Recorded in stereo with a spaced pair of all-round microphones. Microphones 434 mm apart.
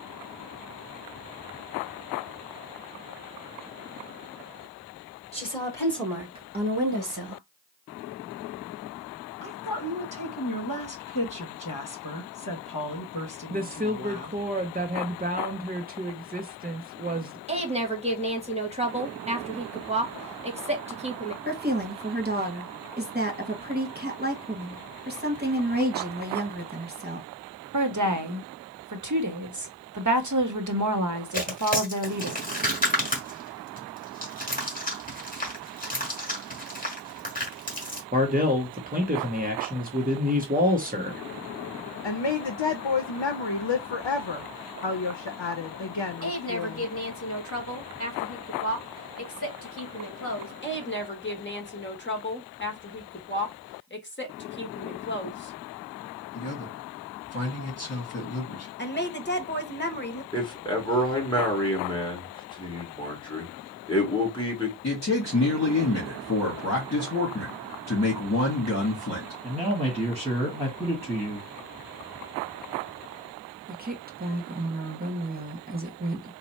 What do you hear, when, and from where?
5.3 s a woman speaking: 15° left (ahead or behind), 2.5 m; by 7.4 s 55° right (ahead or behind), 1.3 m
9.4 s a woman speaking: 45° left (ahead or behind), 1.3 m
13.5 s a woman speaking: 20° right (ahead or behind), 0.5 m
17.5 s a woman speaking: 15° right (ahead or behind), 1.3 m
21.4 s a woman speaking: 20° right (ahead or behind), 1.3 m
27.7 s a woman speaking: 45° right (ahead or behind), 0.9 m
31.3 s tearing paper: 20° left (ahead or behind), 1.5 m
38.1 s a man speaking: 20° right (ahead or behind), 0.9 m
42.0 s a woman speaking: 75° left (ahead or behind), 0.6 m
46.2 s a woman speaking: 30° left (ahead or behind), 1.6 m
50.6 s a woman speaking: 25° left (ahead or behind), 1.3 m
56.3 s a man speaking: 35° left (ahead or behind), 1.9 m
58.8 s a woman speaking: 25° left (ahead or behind), 0.9 m
60.3 s a man speaking: 10° left (ahead or behind), 1.5 m
64.8 s a man speaking: 35° left (ahead or behind), 1.9 m
69.4 s a man speaking: centre (ahead or behind), 2 m
73.7 s a woman speaking: 20° right (ahead or behind), 1.1 m